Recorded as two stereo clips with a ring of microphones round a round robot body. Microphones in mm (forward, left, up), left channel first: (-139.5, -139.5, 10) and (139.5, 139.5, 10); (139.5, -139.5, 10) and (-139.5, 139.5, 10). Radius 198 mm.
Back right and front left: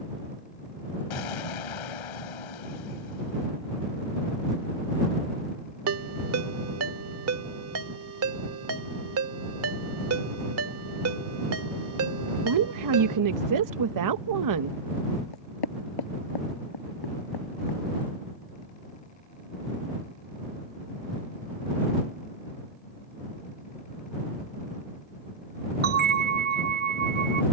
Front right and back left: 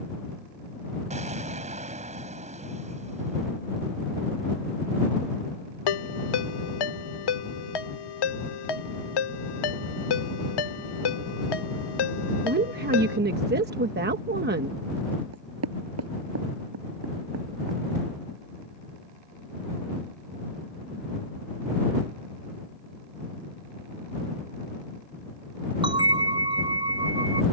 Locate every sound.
1.1 s an explosion: 150° right
5.9 s a ringtone: 10° right
12.3 s a woman speaking: 75° left
15.3 s knocking: 170° right
25.8 s a bell: 70° left